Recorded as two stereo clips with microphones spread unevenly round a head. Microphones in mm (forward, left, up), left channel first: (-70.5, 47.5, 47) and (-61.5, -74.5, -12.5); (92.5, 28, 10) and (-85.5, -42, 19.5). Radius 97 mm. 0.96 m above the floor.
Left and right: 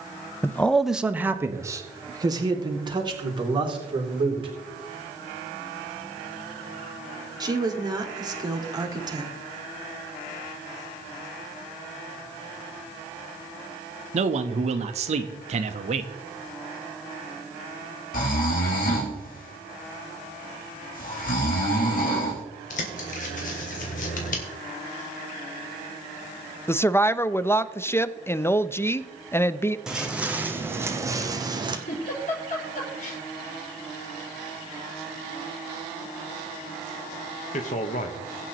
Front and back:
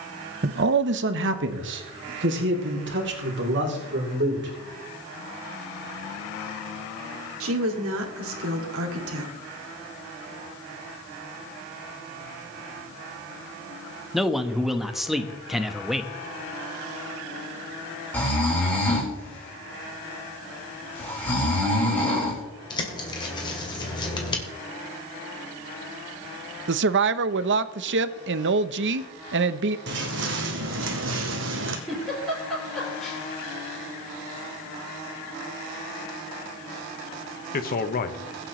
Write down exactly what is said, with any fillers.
And all this unhappiness because he had been touched with the lust for loot. She was not a skilled architect. No one who will not sleep can ever wake. The survivor would lock the ship in Null G, and it'd be... It's all right.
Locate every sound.
0.4 s a man speaking: 175° right, 0.8 m; by 4.5 s 125° right, 3.5 m
7.4 s a woman speaking: 140° right, 2 m
14.1 s a man speaking: 70° right, 1.0 m
18.1 s snoring: 100° left, 4 m
22.7 s a bird: 90° left, 2 m
26.7 s a woman speaking: straight behind, 0.7 m
29.9 s footsteps: 175° left, 2 m; by 31.8 s 150° right, 1.9 m
31.9 s a giggle: 110° left, 6 m
37.5 s a man speaking: 45° left, 1.0 m